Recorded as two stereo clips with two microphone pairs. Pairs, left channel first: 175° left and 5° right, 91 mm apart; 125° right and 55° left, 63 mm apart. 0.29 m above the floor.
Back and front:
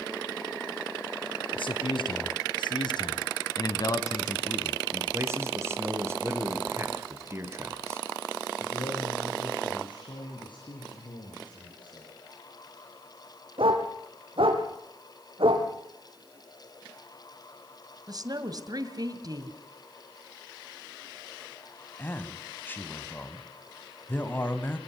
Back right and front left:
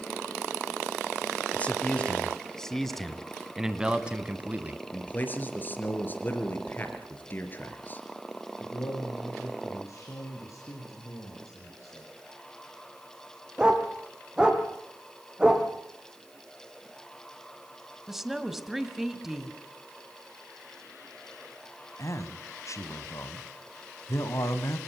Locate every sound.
1.5 s a man speaking: 170° left, 2.5 m; by 4.8 s 115° left, 2 m
4.9 s a man speaking: 65° right, 4 m
8.6 s a man speaking: 160° right, 5.5 m
13.6 s a dog barking: 20° right, 3.5 m
18.1 s a woman speaking: 30° right, 2 m
22.0 s a man speaking: 125° right, 2 m